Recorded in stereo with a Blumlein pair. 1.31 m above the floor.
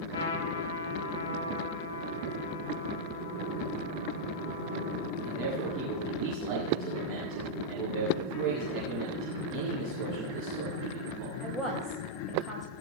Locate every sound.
0.1 s a trumpet: 65° left, 2 m
5.2 s a man speaking: 30° right, 9.5 m
11.4 s a woman speaking: 10° right, 5.5 m